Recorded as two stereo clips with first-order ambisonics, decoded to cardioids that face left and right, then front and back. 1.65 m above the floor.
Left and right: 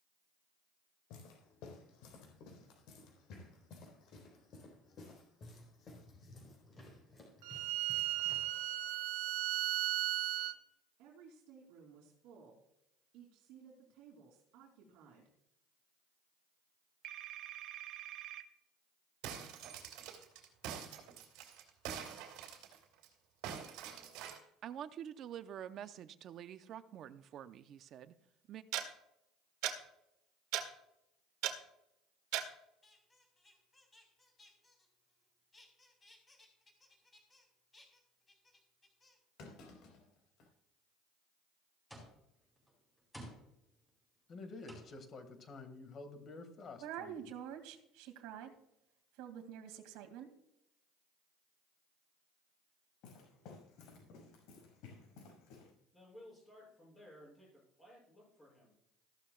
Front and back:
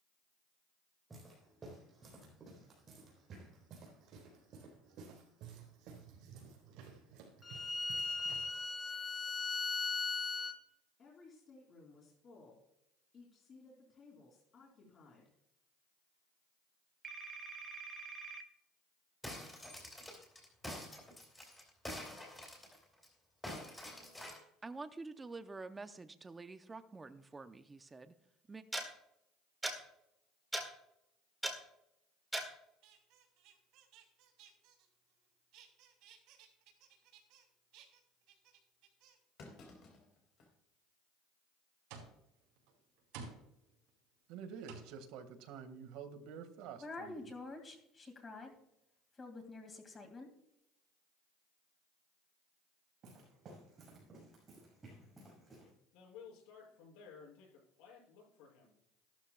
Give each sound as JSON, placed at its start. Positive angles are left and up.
{"t": 1.1, "sound": "footsteps", "azimuth_deg": 100, "distance_m": 4.0}
{"t": 7.4, "sound": "a violin", "azimuth_deg": -80, "distance_m": 1.2}
{"t": 11.0, "sound": "a woman speaking", "azimuth_deg": -60, "distance_m": 3.0}
{"t": 17.0, "sound": "a phone ringing", "azimuth_deg": -125, "distance_m": 0.9}
{"t": 19.2, "sound": "breaking glass", "azimuth_deg": -85, "distance_m": 3.0}
{"t": 24.6, "sound": "a woman speaking", "azimuth_deg": -110, "distance_m": 0.6}
{"t": 28.7, "sound": "ticking", "azimuth_deg": -95, "distance_m": 1.7}
{"t": 32.8, "sound": "a squeak", "azimuth_deg": 165, "distance_m": 3.0}
{"t": 39.4, "sound": "a clunk", "azimuth_deg": 50, "distance_m": 3.5}
{"t": 41.9, "sound": "an alarm clock", "azimuth_deg": 180, "distance_m": 4.5}
{"t": 44.3, "sound": "a man speaking", "azimuth_deg": 155, "distance_m": 1.7}
{"t": 46.8, "sound": "a woman speaking", "azimuth_deg": -70, "distance_m": 2.0}
{"t": 53.0, "sound": "footsteps", "azimuth_deg": 125, "distance_m": 6.0}
{"t": 55.9, "sound": "a man speaking", "azimuth_deg": 10, "distance_m": 6.5}